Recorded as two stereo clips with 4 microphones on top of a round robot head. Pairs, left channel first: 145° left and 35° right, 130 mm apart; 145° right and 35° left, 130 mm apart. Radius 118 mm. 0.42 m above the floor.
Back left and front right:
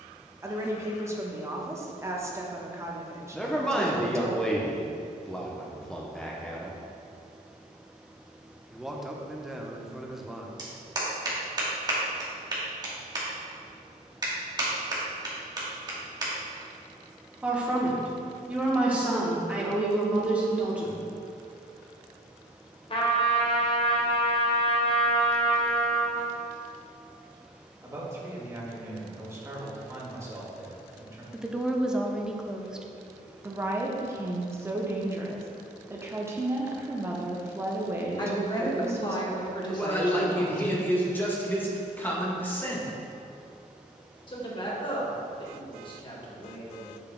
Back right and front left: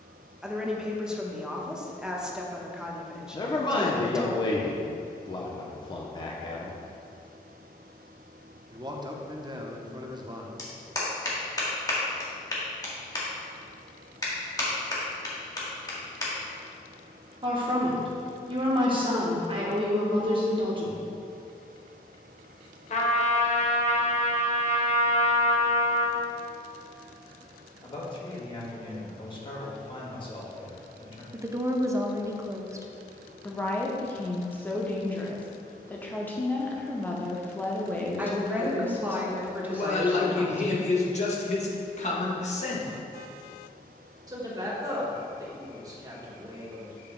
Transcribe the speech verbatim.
Are there any papers from the office? Asked Stefan Arkadyevich. Never mind the young lady, Vladimir flung back at him. He walked up and down in front of his line. Far from it. You are my son. I owe you a mother's indulgence. About three in the afternoon, I was startled to find myself there. But the door was already closed. The riot became so dangerous that Chartina and her mother fled away. I would rather comply with her desire. What I like in him is just his common sense. So the letter, the English Captain Wade.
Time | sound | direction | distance
0.4 | a woman speaking | 40° right | 1.0 m
3.3 | a man speaking | 135° right | 0.8 m
8.7 | a man speaking | 50° left | 0.9 m
10.6 | a clap | 85° right | 1.9 m
17.4 | a woman speaking | 35° left | 1.0 m
22.9 | a trumpet | 170° right | 1.0 m
27.8 | a man speaking | 100° right | 1.7 m
31.3 | a woman speaking | 40° left | 0.7 m
33.4 | a woman speaking | 80° right | 0.8 m
38.2 | a woman speaking | 110° left | 1.5 m
39.7 | a man speaking | 145° right | 1.5 m
44.3 | a man speaking | 95° left | 1.6 m